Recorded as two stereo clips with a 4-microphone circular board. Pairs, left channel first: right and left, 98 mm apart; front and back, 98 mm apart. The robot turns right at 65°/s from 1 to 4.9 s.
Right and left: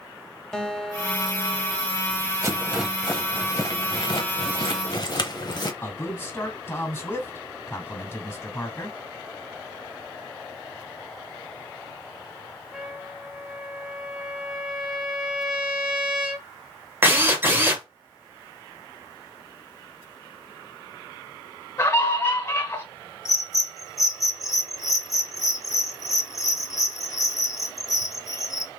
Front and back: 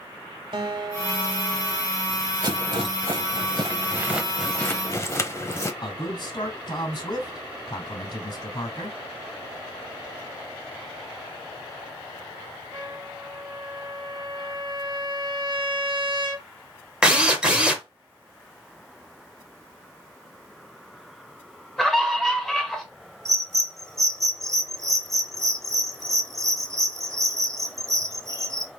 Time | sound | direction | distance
0.5 | a guitar | 170° right | 0.8 m
2.4 | a rattle | 145° left | 0.8 m
5.8 | a man speaking | 25° right | 2.5 m
12.7 | a trumpet | 170° left | 1.5 m
17.0 | a drill | 115° left | 1.4 m
21.8 | a scream | 85° right | 0.9 m
23.2 | a bird | 135° right | 0.7 m